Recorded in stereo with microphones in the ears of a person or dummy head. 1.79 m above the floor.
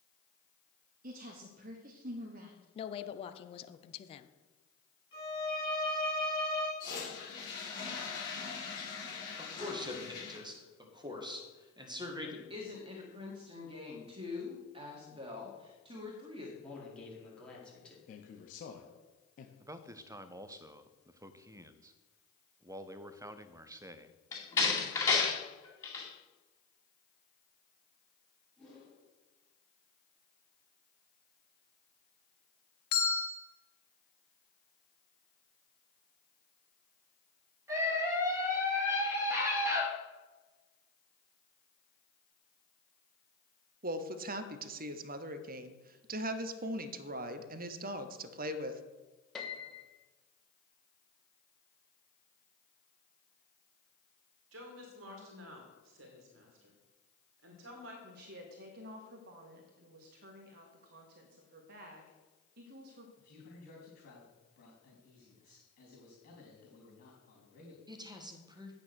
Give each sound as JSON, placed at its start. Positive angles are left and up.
{"t": 1.0, "sound": "a woman speaking", "side_deg": -50, "distance_m": 1.0}
{"t": 2.8, "sound": "a woman speaking", "side_deg": 35, "distance_m": 0.7}
{"t": 5.1, "sound": "a violin", "side_deg": 35, "distance_m": 5.0}
{"t": 6.8, "sound": "a toilet flushing", "side_deg": 30, "distance_m": 5.5}
{"t": 9.4, "sound": "a man speaking", "side_deg": -20, "distance_m": 2.0}
{"t": 12.5, "sound": "a woman speaking", "side_deg": -35, "distance_m": 2.0}
{"t": 16.6, "sound": "a man speaking", "side_deg": 10, "distance_m": 4.0}
{"t": 18.1, "sound": "a man speaking", "side_deg": 55, "distance_m": 1.0}
{"t": 19.6, "sound": "a man speaking", "side_deg": -20, "distance_m": 0.5}
{"t": 24.3, "sound": "a door slam", "side_deg": 15, "distance_m": 2.0}
{"t": 28.6, "sound": "a whoosh", "side_deg": 5, "distance_m": 5.0}
{"t": 32.9, "sound": "a bell", "side_deg": 55, "distance_m": 0.7}
{"t": 37.7, "sound": "a scream", "side_deg": -15, "distance_m": 4.0}
{"t": 43.8, "sound": "a woman speaking", "side_deg": -50, "distance_m": 0.8}
{"t": 49.4, "sound": "a piano", "side_deg": 5, "distance_m": 1.3}
{"t": 54.5, "sound": "a woman speaking", "side_deg": -80, "distance_m": 2.0}
{"t": 58.0, "sound": "a woman speaking", "side_deg": -60, "distance_m": 1.8}
{"t": 63.2, "sound": "a man speaking", "side_deg": 55, "distance_m": 3.5}
{"t": 67.9, "sound": "a woman speaking", "side_deg": -20, "distance_m": 1.4}